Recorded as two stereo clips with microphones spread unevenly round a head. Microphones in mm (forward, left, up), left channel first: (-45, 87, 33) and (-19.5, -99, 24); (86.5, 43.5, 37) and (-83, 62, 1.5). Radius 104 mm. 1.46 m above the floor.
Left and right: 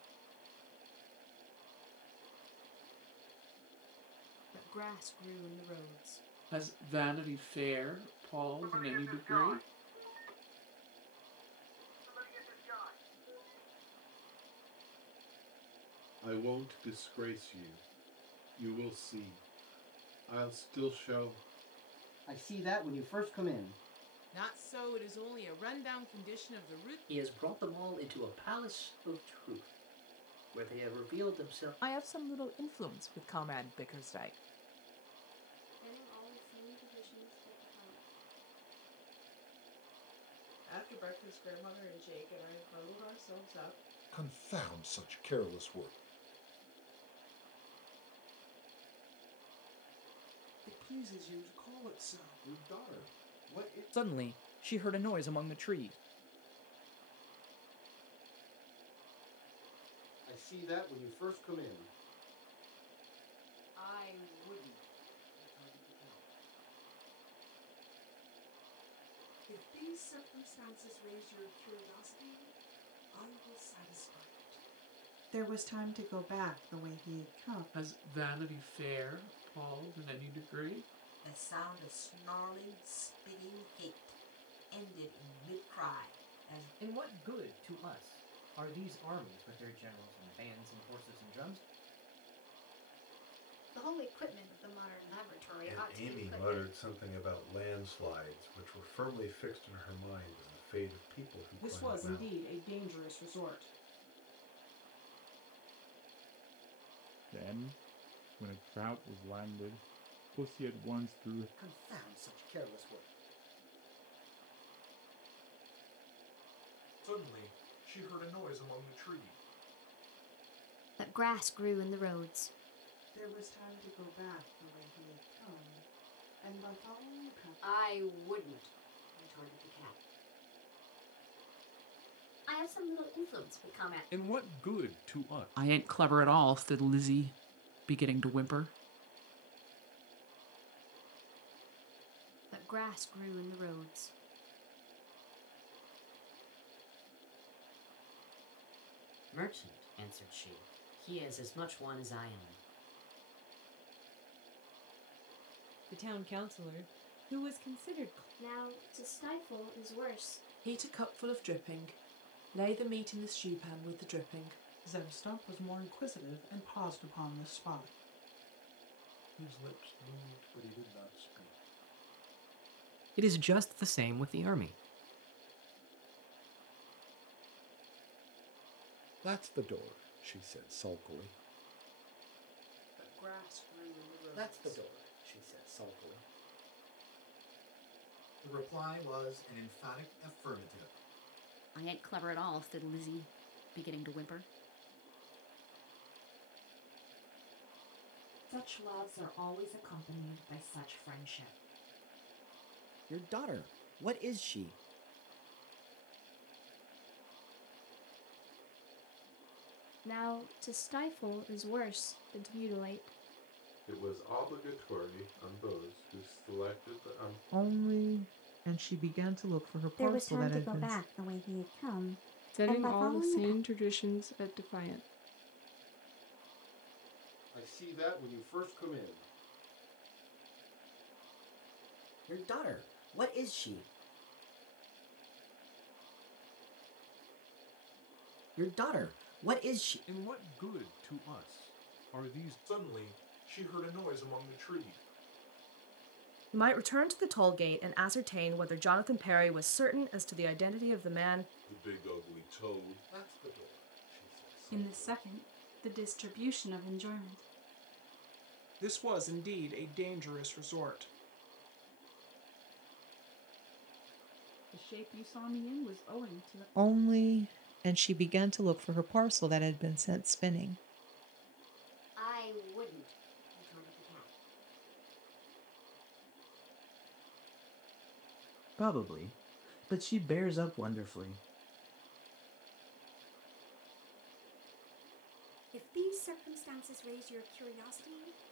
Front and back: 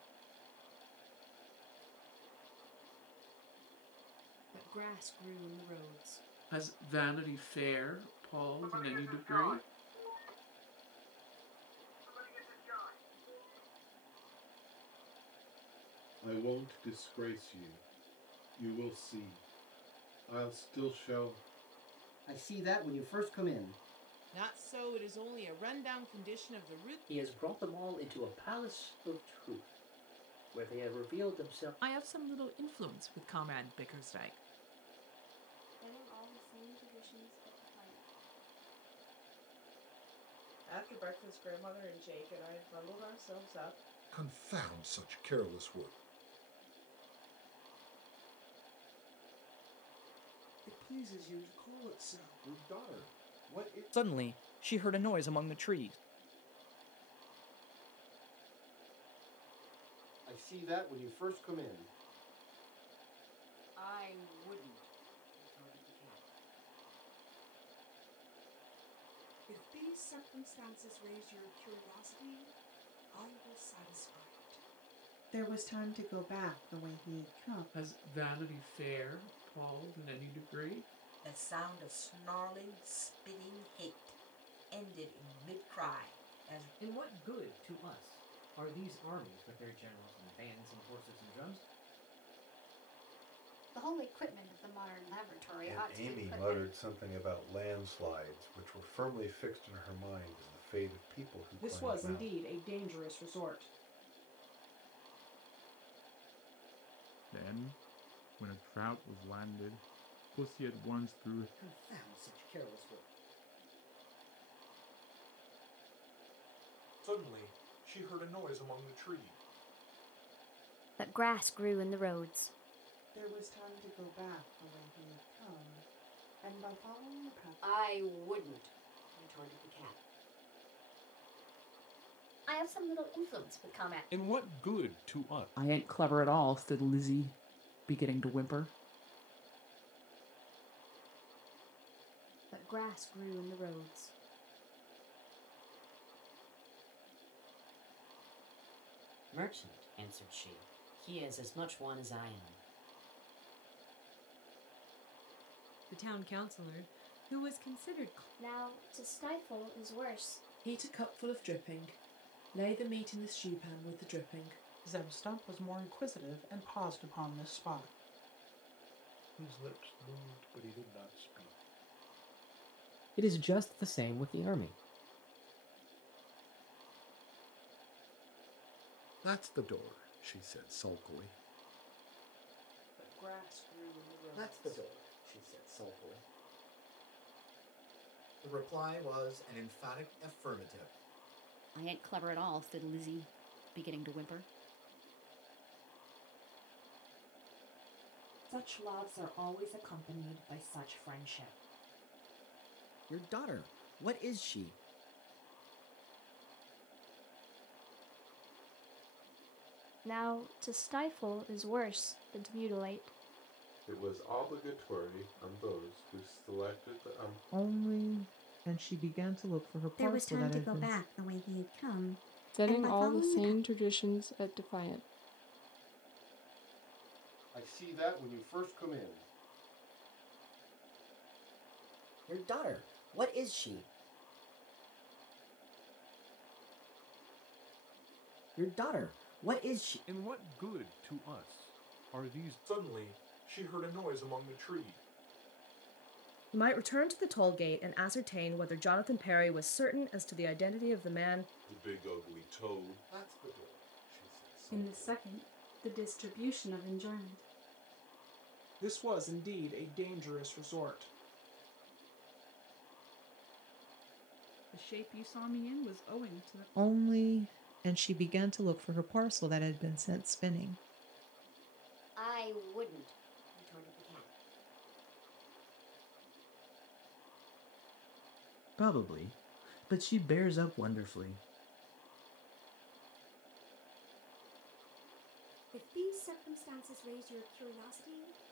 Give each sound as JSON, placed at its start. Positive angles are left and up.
{"t": 4.5, "sound": "a woman speaking", "azimuth_deg": 125, "distance_m": 2.5}
{"t": 6.5, "sound": "a woman speaking", "azimuth_deg": -15, "distance_m": 1.7}
{"t": 8.6, "sound": "a man speaking", "azimuth_deg": -100, "distance_m": 3.5}
{"t": 12.1, "sound": "a man speaking", "azimuth_deg": -50, "distance_m": 2.5}
{"t": 16.2, "sound": "a man speaking", "azimuth_deg": -55, "distance_m": 2.5}
{"t": 22.3, "sound": "a man speaking", "azimuth_deg": 15, "distance_m": 1.9}
{"t": 24.3, "sound": "a woman speaking", "azimuth_deg": 125, "distance_m": 1.3}
{"t": 27.1, "sound": "a man speaking", "azimuth_deg": -85, "distance_m": 3.0}
{"t": 31.8, "sound": "a woman speaking", "azimuth_deg": 170, "distance_m": 0.7}
{"t": 35.8, "sound": "a woman speaking", "azimuth_deg": 100, "distance_m": 5.5}
{"t": 40.7, "sound": "a woman speaking", "azimuth_deg": 75, "distance_m": 3.5}
{"t": 44.1, "sound": "a man speaking", "azimuth_deg": 150, "distance_m": 1.4}
{"t": 50.7, "sound": "a woman speaking", "azimuth_deg": -55, "distance_m": 3.5}
{"t": 52.4, "sound": "a man speaking", "azimuth_deg": 100, "distance_m": 2.5}
{"t": 53.9, "sound": "a man speaking", "azimuth_deg": 40, "distance_m": 0.5}
{"t": 60.3, "sound": "a man speaking", "azimuth_deg": 95, "distance_m": 4.5}
{"t": 63.8, "sound": "a woman speaking", "azimuth_deg": 80, "distance_m": 6.5}
{"t": 69.5, "sound": "a woman speaking", "azimuth_deg": 90, "distance_m": 5.0}
{"t": 75.3, "sound": "a woman speaking", "azimuth_deg": -60, "distance_m": 2.5}
{"t": 77.7, "sound": "a woman speaking", "azimuth_deg": -60, "distance_m": 2.0}
{"t": 81.2, "sound": "a woman speaking", "azimuth_deg": 80, "distance_m": 7.0}
{"t": 86.8, "sound": "a man speaking", "azimuth_deg": -60, "distance_m": 2.5}
{"t": 93.8, "sound": "a woman speaking", "azimuth_deg": 70, "distance_m": 4.0}
{"t": 95.7, "sound": "a man speaking", "azimuth_deg": 105, "distance_m": 3.5}
{"t": 101.6, "sound": "a woman speaking", "azimuth_deg": 75, "distance_m": 1.8}
{"t": 107.3, "sound": "a man speaking", "azimuth_deg": -20, "distance_m": 0.5}
{"t": 111.6, "sound": "a man speaking", "azimuth_deg": -60, "distance_m": 1.9}
{"t": 117.0, "sound": "a man speaking", "azimuth_deg": 100, "distance_m": 5.0}
{"t": 121.0, "sound": "a woman speaking", "azimuth_deg": 75, "distance_m": 0.7}
{"t": 123.1, "sound": "a woman speaking", "azimuth_deg": 100, "distance_m": 4.5}
{"t": 127.6, "sound": "a woman speaking", "azimuth_deg": 95, "distance_m": 5.0}
{"t": 132.5, "sound": "a woman speaking", "azimuth_deg": 80, "distance_m": 5.0}
{"t": 134.1, "sound": "a man speaking", "azimuth_deg": 50, "distance_m": 0.8}
{"t": 135.6, "sound": "a woman speaking", "azimuth_deg": -75, "distance_m": 0.6}
{"t": 142.5, "sound": "a woman speaking", "azimuth_deg": -80, "distance_m": 1.1}
{"t": 149.3, "sound": "a man speaking", "azimuth_deg": 120, "distance_m": 2.5}
{"t": 155.9, "sound": "a woman speaking", "azimuth_deg": -20, "distance_m": 0.9}
{"t": 158.4, "sound": "a woman speaking", "azimuth_deg": 85, "distance_m": 4.0}
{"t": 160.7, "sound": "a woman speaking", "azimuth_deg": -60, "distance_m": 1.9}
{"t": 164.8, "sound": "a woman speaking", "azimuth_deg": 80, "distance_m": 3.0}
{"t": 169.4, "sound": "a man speaking", "azimuth_deg": 80, "distance_m": 2.0}
{"t": 173.2, "sound": "a man speaking", "azimuth_deg": -70, "distance_m": 0.5}
{"t": 179.2, "sound": "a man speaking", "azimuth_deg": -30, "distance_m": 0.6}
{"t": 183.0, "sound": "a woman speaking", "azimuth_deg": -80, "distance_m": 3.0}
{"t": 184.3, "sound": "a man speaking", "azimuth_deg": -85, "distance_m": 2.5}
{"t": 188.4, "sound": "a man speaking", "azimuth_deg": 85, "distance_m": 5.0}
{"t": 191.8, "sound": "a woman speaking", "azimuth_deg": 130, "distance_m": 1.0}
{"t": 198.5, "sound": "a woman speaking", "azimuth_deg": 110, "distance_m": 5.0}
{"t": 203.1, "sound": "a man speaking", "azimuth_deg": -40, "distance_m": 0.5}
{"t": 210.1, "sound": "a woman speaking", "azimuth_deg": 80, "distance_m": 0.5}
{"t": 213.9, "sound": "a man speaking", "azimuth_deg": 65, "distance_m": 3.0}
{"t": 217.5, "sound": "a woman speaking", "azimuth_deg": -100, "distance_m": 0.6}
{"t": 220.0, "sound": "a woman speaking", "azimuth_deg": 15, "distance_m": 1.1}
{"t": 222.5, "sound": "a woman speaking", "azimuth_deg": 55, "distance_m": 0.8}
{"t": 227.5, "sound": "a man speaking", "azimuth_deg": 75, "distance_m": 4.5}
{"t": 232.3, "sound": "a man speaking", "azimuth_deg": 110, "distance_m": 3.0}
{"t": 238.6, "sound": "a man speaking", "azimuth_deg": -85, "distance_m": 1.4}
{"t": 240.1, "sound": "a man speaking", "azimuth_deg": 100, "distance_m": 0.9}
{"t": 242.7, "sound": "a man speaking", "azimuth_deg": 95, "distance_m": 4.5}
{"t": 246.5, "sound": "a woman speaking", "azimuth_deg": -50, "distance_m": 0.6}
{"t": 251.7, "sound": "a man speaking", "azimuth_deg": 90, "distance_m": 6.5}
{"t": 253.1, "sound": "a man speaking", "azimuth_deg": 100, "distance_m": 6.5}
{"t": 254.7, "sound": "a woman speaking", "azimuth_deg": -85, "distance_m": 2.5}
{"t": 258.8, "sound": "a woman speaking", "azimuth_deg": -115, "distance_m": 1.6}
{"t": 264.7, "sound": "a woman speaking", "azimuth_deg": 25, "distance_m": 1.0}
{"t": 266.8, "sound": "a woman speaking", "azimuth_deg": -135, "distance_m": 0.5}
{"t": 272.2, "sound": "a woman speaking", "azimuth_deg": 85, "distance_m": 3.5}
{"t": 278.8, "sound": "a man speaking", "azimuth_deg": 10, "distance_m": 0.5}
{"t": 285.7, "sound": "a woman speaking", "azimuth_deg": -115, "distance_m": 1.8}